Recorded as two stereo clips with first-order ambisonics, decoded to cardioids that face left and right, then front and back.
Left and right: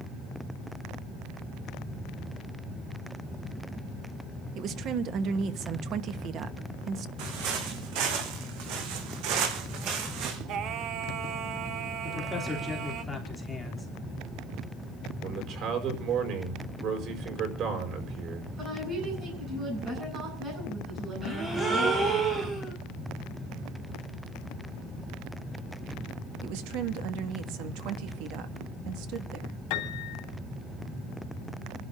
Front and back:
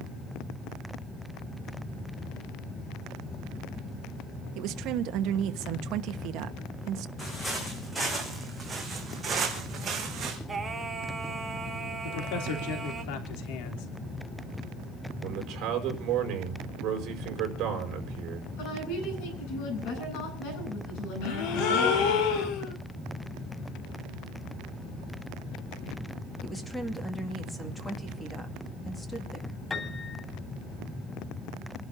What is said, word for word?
It was trimmed underneath some twenty feet up. And the professor gently clapped his hands. When the child of morning, rosy-fingered dawn, appeared. But I really think you had better not meddle with the delivery. It was trimmed underneath some twenty feet up and stood there.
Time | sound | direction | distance
4.5 | a woman speaking | 140° right | 1.2 m
7.2 | footsteps | 80° right | 5 m
10.5 | singing | 105° right | 1.4 m
12.0 | a man speaking | 5° left | 3 m
15.2 | a man speaking | 130° right | 5 m
18.6 | a woman speaking | 25° right | 10 m
21.2 | a gasp | 15° right | 4 m
26.4 | a woman speaking | 85° right | 2 m
29.7 | a piano | 75° left | 3 m